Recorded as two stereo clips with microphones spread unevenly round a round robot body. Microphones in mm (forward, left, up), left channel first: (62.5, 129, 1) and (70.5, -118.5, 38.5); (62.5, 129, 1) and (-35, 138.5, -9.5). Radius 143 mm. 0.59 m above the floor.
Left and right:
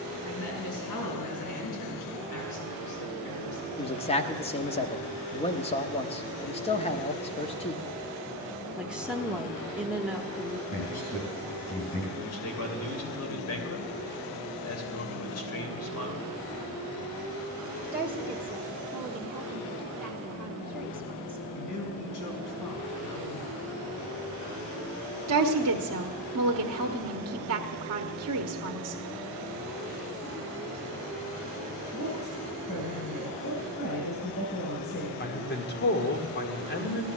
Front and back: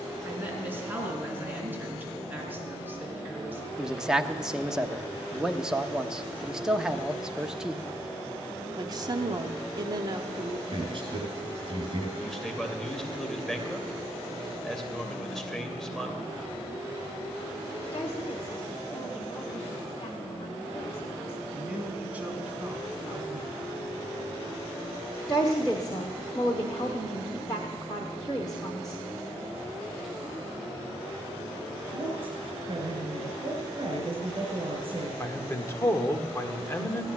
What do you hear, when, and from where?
0.2 s a woman speaking: 105° left, 5.5 m
3.8 s a man speaking: 105° left, 1.0 m
8.8 s a woman speaking: straight behind, 0.8 m
10.7 s a man speaking: 135° left, 6.5 m
12.2 s a man speaking: 80° left, 3 m
17.9 s a woman speaking: straight ahead, 1.5 m
21.5 s a man speaking: 100° left, 5 m
25.3 s a woman speaking: 75° right, 1.1 m
31.9 s a woman speaking: 145° left, 3 m
35.2 s a man speaking: 60° left, 1.8 m